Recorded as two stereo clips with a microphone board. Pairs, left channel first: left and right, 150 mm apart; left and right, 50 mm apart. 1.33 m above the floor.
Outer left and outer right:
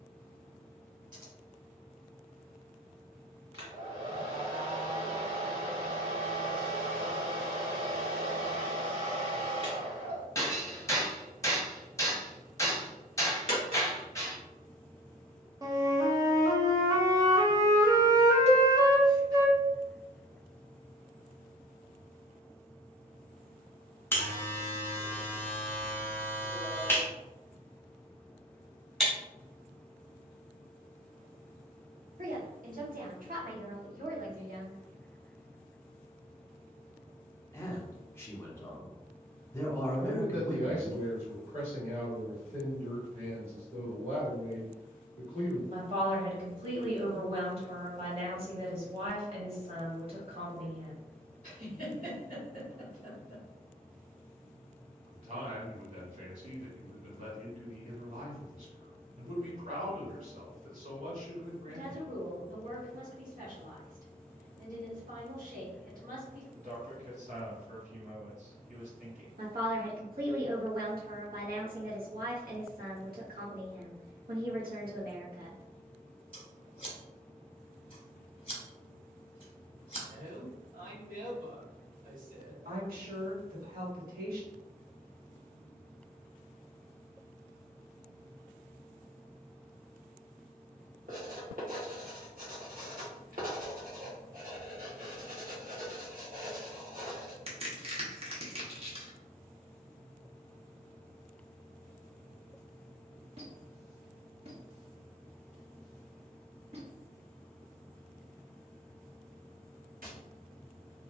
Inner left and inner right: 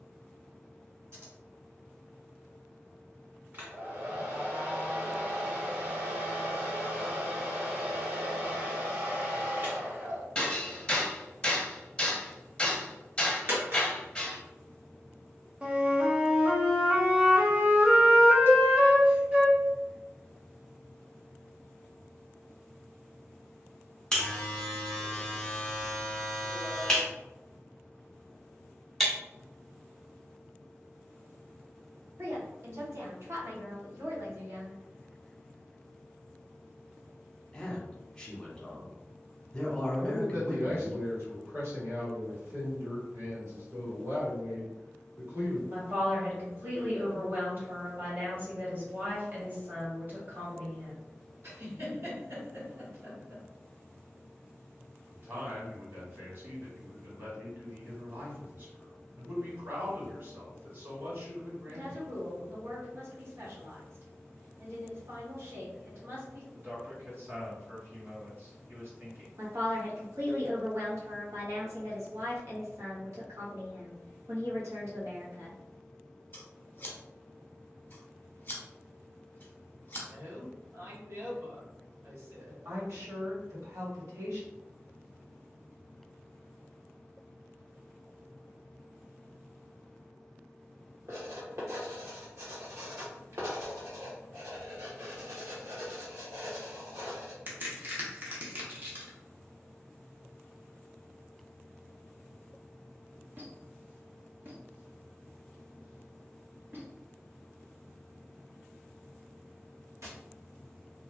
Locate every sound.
1.1 s scissors: 55° right (ahead or behind), 1.5 m
3.5 s a hair dryer: 40° right (ahead or behind), 1.8 m
10.3 s hammering: 20° left (ahead or behind), 0.8 m
13.5 s a dropped coin: 45° right (ahead or behind), 2.0 m
15.6 s a flute: 25° right (ahead or behind), 0.7 m
18.5 s a cowbell: 45° right (ahead or behind), 0.7 m
24.1 s a buzzer: 15° left (ahead or behind), 0.8 m
29.0 s breaking glass: centre (ahead or behind), 1.0 m
32.2 s a woman speaking: 65° right (ahead or behind), 1.1 m
37.5 s a man speaking: 15° left (ahead or behind), 1.1 m
40.0 s a man speaking: 65° right (ahead or behind), 1.8 m
45.7 s a woman speaking: 40° right (ahead or behind), 1.3 m
51.4 s a giggle: 65° right (ahead or behind), 1.6 m
55.1 s a man speaking: 55° right (ahead or behind), 1.6 m
61.7 s a woman speaking: 65° right (ahead or behind), 1.3 m
66.5 s a man speaking: 55° right (ahead or behind), 1.6 m
69.4 s a woman speaking: 75° right (ahead or behind), 1.2 m
76.3 s scissors: 40° left (ahead or behind), 1.0 m
80.0 s a man speaking: 65° right (ahead or behind), 1.4 m
82.7 s a woman speaking: 80° right, 1.5 m
91.1 s writing: 70° right (ahead or behind), 1.2 m
97.5 s a crack: 40° right (ahead or behind), 0.9 m
103.4 s a squeak: 45° right (ahead or behind), 1.0 m
110.0 s tapping: 70° right (ahead or behind), 1.1 m